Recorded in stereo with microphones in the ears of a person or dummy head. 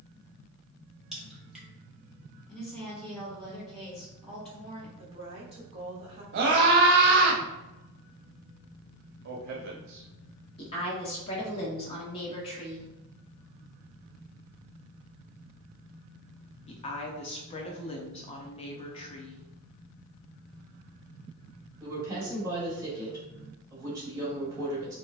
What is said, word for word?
In his hand he held a leather case, all torn. The bride took all the happy... Ah! Oh, heavens. He eyed the spread of limbs on a neighbor tree. He eyed the spread of limbs on a neighbor tree. We were passing by the thicket, of which the young reporter had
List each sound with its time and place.
1.1 s a crack: centre (ahead or behind), 1.0 m
2.5 s a woman speaking: 5° left (ahead or behind), 1.3 m
5.0 s a woman speaking: 30° right (ahead or behind), 1.0 m
6.3 s a scream: 55° right (ahead or behind), 0.9 m
9.2 s a man speaking: 65° right (ahead or behind), 1.0 m
10.6 s a woman speaking: 35° left (ahead or behind), 1.1 m
16.7 s a woman speaking: 30° left (ahead or behind), 0.6 m
21.8 s a woman speaking: 20° right (ahead or behind), 1.9 m